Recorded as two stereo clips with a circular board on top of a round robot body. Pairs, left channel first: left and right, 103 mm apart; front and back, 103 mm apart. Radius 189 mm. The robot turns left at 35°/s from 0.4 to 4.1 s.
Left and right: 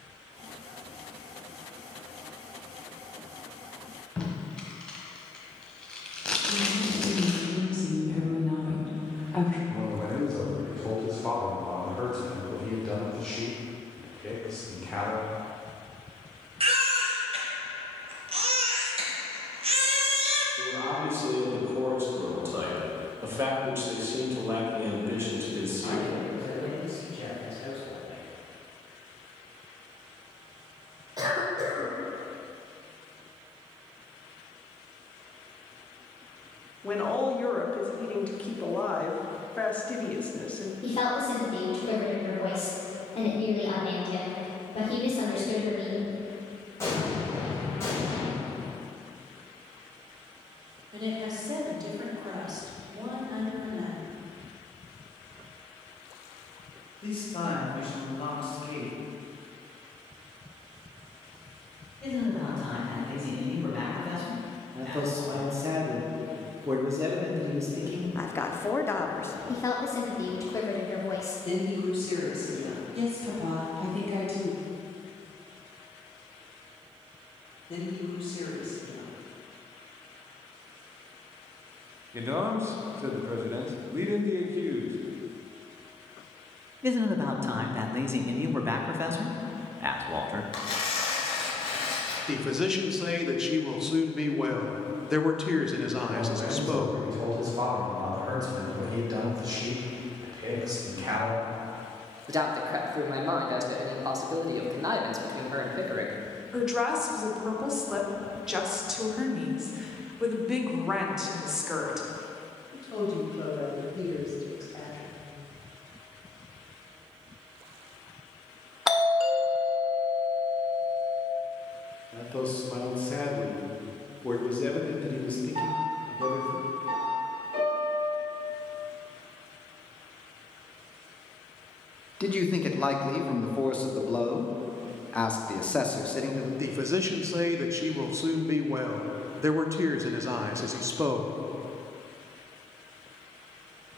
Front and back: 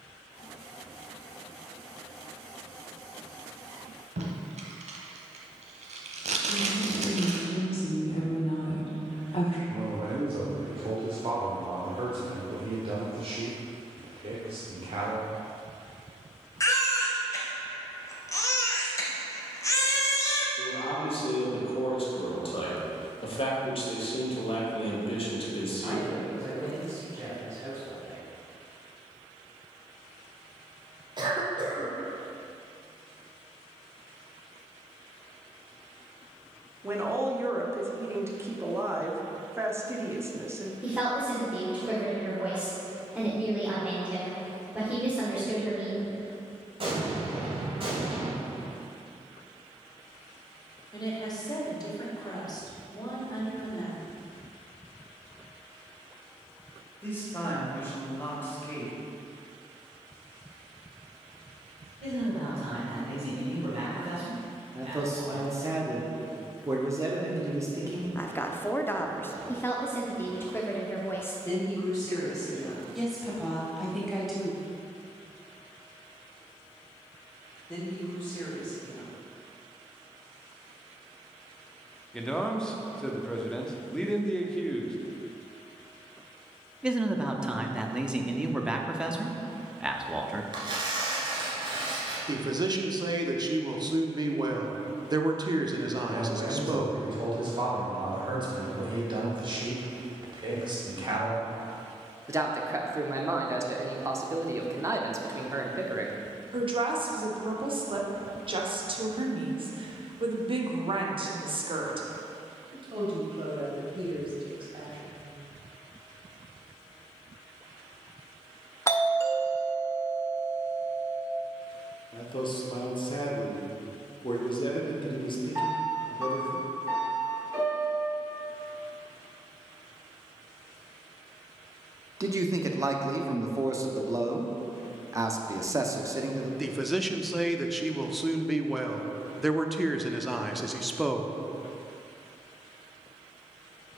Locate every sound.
4.2 s tape being pulled: 170° left, 1.1 m
6.5 s a woman speaking: 10° left, 1.6 m
9.7 s a man speaking: 175° left, 1.4 m
16.6 s a baby crying: 60° right, 1.1 m
20.6 s a man speaking: 25° right, 2 m
25.8 s a man speaking: 120° left, 2.5 m
31.2 s a cough: 140° right, 2.0 m
36.8 s a woman speaking: 150° left, 1.3 m
40.8 s a woman speaking: 100° left, 1.9 m
46.8 s an explosion: 155° left, 2.5 m
50.9 s a woman speaking: 45° right, 2.0 m
57.0 s a man speaking: 70° left, 3 m
62.0 s a man speaking: 175° left, 3 m
64.8 s a man speaking: 135° right, 1.3 m
68.2 s a woman speaking: 50° left, 1.0 m
69.5 s a woman speaking: 55° left, 1.0 m
71.5 s a woman speaking: 55° left, 2.5 m
72.9 s a woman speaking: 95° right, 2 m
77.7 s a woman speaking: 75° left, 2.5 m
82.1 s a man speaking: 75° right, 1.1 m
86.8 s a man speaking: 110° right, 1.0 m
90.5 s tearing paper: 130° left, 1.3 m
92.3 s a man speaking: 170° right, 1.1 m
96.1 s a man speaking: 140° right, 2.5 m
102.3 s a man speaking: 130° right, 1.1 m
106.5 s a woman speaking: 175° right, 1.4 m
112.7 s a woman speaking: 145° left, 2.5 m
118.9 s a doorbell: 10° right, 1.4 m
122.1 s a man speaking: 15° left, 1.5 m
125.5 s a piano: 120° right, 2 m
132.2 s a man speaking: 160° left, 1.0 m
136.6 s a man speaking: 90° right, 0.9 m